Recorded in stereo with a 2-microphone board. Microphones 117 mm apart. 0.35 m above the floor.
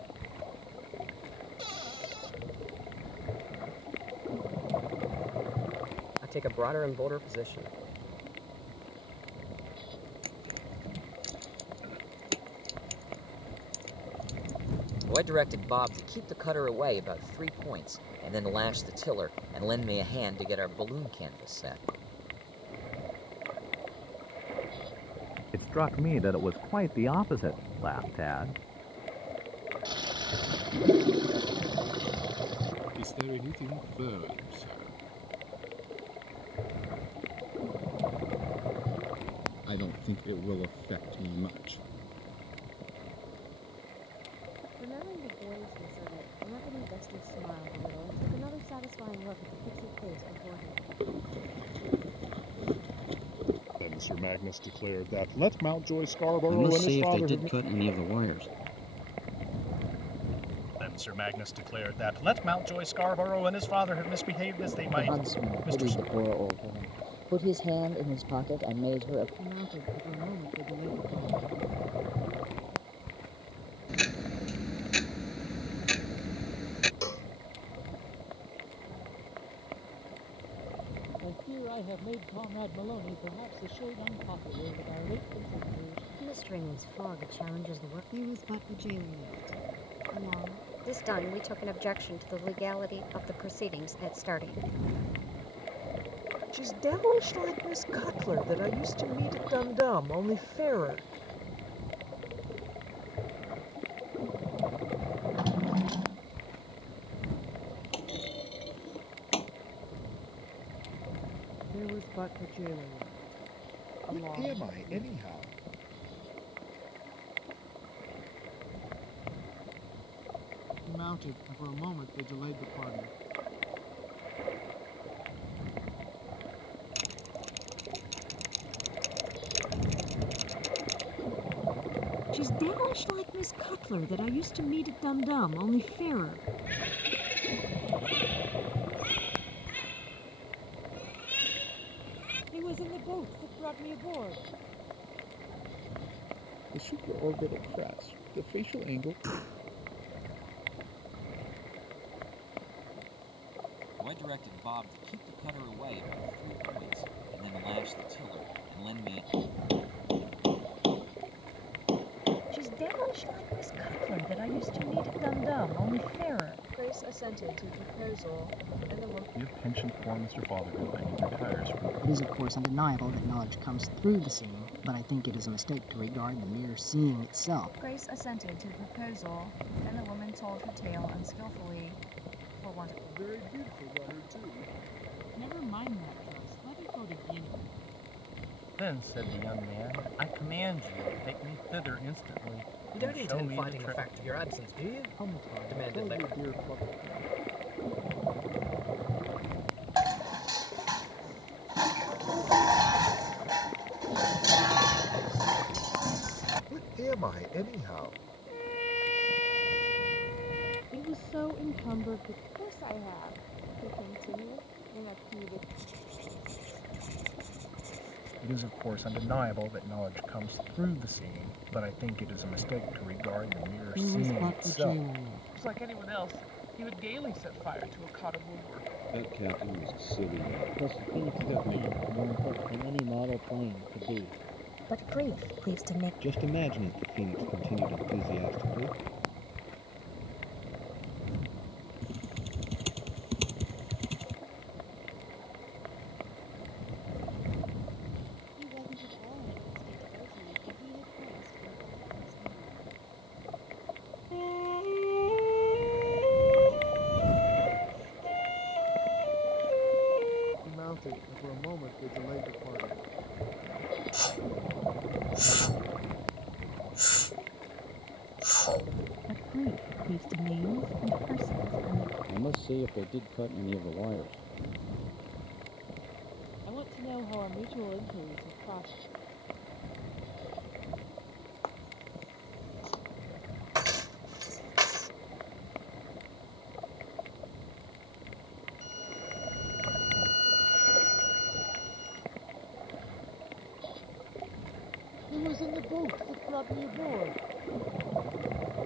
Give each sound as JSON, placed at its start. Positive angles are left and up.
{"t": 1.6, "sound": "a cupboard door", "side_deg": -50}
{"t": 6.2, "sound": "a man speaking", "side_deg": -25}
{"t": 10.2, "sound": "crushing", "side_deg": -55}
{"t": 15.1, "sound": "a man speaking", "side_deg": -35}
{"t": 21.9, "sound": "a pop", "side_deg": 35}
{"t": 25.5, "sound": "a man speaking", "side_deg": 15}
{"t": 29.9, "sound": "a toilet flushing", "side_deg": -40}
{"t": 33.0, "sound": "a man speaking", "side_deg": -65}
{"t": 39.7, "sound": "a man speaking", "side_deg": 55}
{"t": 44.8, "sound": "a woman speaking", "side_deg": -20}
{"t": 51.0, "sound": "breathing", "side_deg": -60}
{"t": 53.8, "sound": "a man speaking", "side_deg": 35}
{"t": 56.5, "sound": "a man speaking", "side_deg": 75}
{"t": 60.8, "sound": "a man speaking", "side_deg": 0}
{"t": 65.0, "sound": "a man speaking", "side_deg": -30}
{"t": 69.4, "sound": "a man speaking", "side_deg": -75}
{"t": 73.9, "sound": "ticking", "side_deg": 5}
{"t": 77.0, "sound": "a cowbell", "side_deg": 25}
{"t": 81.2, "sound": "a man speaking", "side_deg": 65}
{"t": 86.2, "sound": "a woman speaking", "side_deg": 15}
{"t": 88.1, "sound": "a woman speaking", "side_deg": -70}
{"t": 90.9, "sound": "a woman speaking", "side_deg": 20}
{"t": 96.5, "sound": "a woman speaking", "side_deg": -35}
{"t": 105.2, "sound": "a drawer", "side_deg": -45}
{"t": 107.9, "sound": "a clunk", "side_deg": 60}
{"t": 111.7, "sound": "a woman speaking", "side_deg": 10}
{"t": 114.1, "sound": "a man speaking", "side_deg": -5}
{"t": 120.9, "sound": "a man speaking", "side_deg": 50}
{"t": 127.0, "sound": "crushing", "side_deg": -75}
{"t": 132.3, "sound": "a woman speaking", "side_deg": 55}
{"t": 136.7, "sound": "a bird", "side_deg": 15}
{"t": 142.5, "sound": "a woman speaking", "side_deg": 15}
{"t": 146.7, "sound": "a man speaking", "side_deg": -55}
{"t": 149.2, "sound": "a gunshot", "side_deg": -25}
{"t": 154.0, "sound": "a man speaking", "side_deg": -55}
{"t": 159.3, "sound": "a thud", "side_deg": -55}
{"t": 162.5, "sound": "a woman speaking", "side_deg": -5}
{"t": 166.7, "sound": "a woman speaking", "side_deg": -40}
{"t": 169.3, "sound": "a man speaking", "side_deg": 15}
{"t": 172.0, "sound": "a man speaking", "side_deg": -40}
{"t": 177.8, "sound": "a woman speaking", "side_deg": 25}
{"t": 183.0, "sound": "a man speaking", "side_deg": -30}
{"t": 185.4, "sound": "a woman speaking", "side_deg": 55}
{"t": 188.8, "sound": "a man speaking", "side_deg": 20}
{"t": 192.9, "sound": "a man speaking", "side_deg": 20}
{"t": 195.2, "sound": "a man speaking", "side_deg": 35}
{"t": 200.0, "sound": "dishes clattering", "side_deg": -35}
{"t": 206.7, "sound": "a man speaking", "side_deg": 30}
{"t": 208.5, "sound": "a trumpet", "side_deg": 85}
{"t": 210.9, "sound": "a woman speaking", "side_deg": 5}
{"t": 212.6, "sound": "a woman speaking", "side_deg": 50}
{"t": 215.7, "sound": "writing", "side_deg": -70}
{"t": 218.4, "sound": "a man speaking", "side_deg": -15}
{"t": 223.9, "sound": "a woman speaking", "side_deg": -60}
{"t": 225.6, "sound": "a woman speaking", "side_deg": -5}
{"t": 229.1, "sound": "a man speaking", "side_deg": 50}
{"t": 230.8, "sound": "a man speaking", "side_deg": -50}
{"t": 234.9, "sound": "a woman speaking", "side_deg": 25}
{"t": 236.2, "sound": "a man speaking", "side_deg": 70}
{"t": 242.0, "sound": "typing on a keyboard", "side_deg": -60}
{"t": 248.6, "sound": "a woman speaking", "side_deg": -75}
{"t": 254.3, "sound": "a flute", "side_deg": 80}
{"t": 260.6, "sound": "a man speaking", "side_deg": 40}
{"t": 264.1, "sound": "a whoosh", "side_deg": 50}
{"t": 269.3, "sound": "a woman speaking", "side_deg": 5}
{"t": 272.3, "sound": "a man speaking", "side_deg": 45}
{"t": 276.7, "sound": "a woman speaking", "side_deg": 60}
{"t": 281.6, "sound": "footsteps", "side_deg": 55}
{"t": 283.8, "sound": "keys jangling", "side_deg": -35}
{"t": 288.8, "sound": "a violin", "side_deg": 70}
{"t": 295.3, "sound": "a woman speaking", "side_deg": -45}